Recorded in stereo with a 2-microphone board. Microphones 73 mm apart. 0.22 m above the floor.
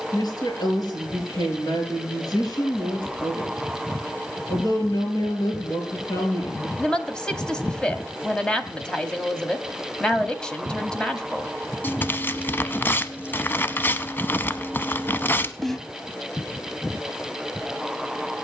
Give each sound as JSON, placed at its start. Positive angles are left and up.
{"t": 0.1, "sound": "a woman speaking", "side_deg": 65, "distance_m": 4.5}
{"t": 6.8, "sound": "a woman speaking", "side_deg": 15, "distance_m": 1.0}
{"t": 11.8, "sound": "tearing paper", "side_deg": 30, "distance_m": 0.6}
{"t": 15.6, "sound": "a snare drum", "side_deg": 5, "distance_m": 1.0}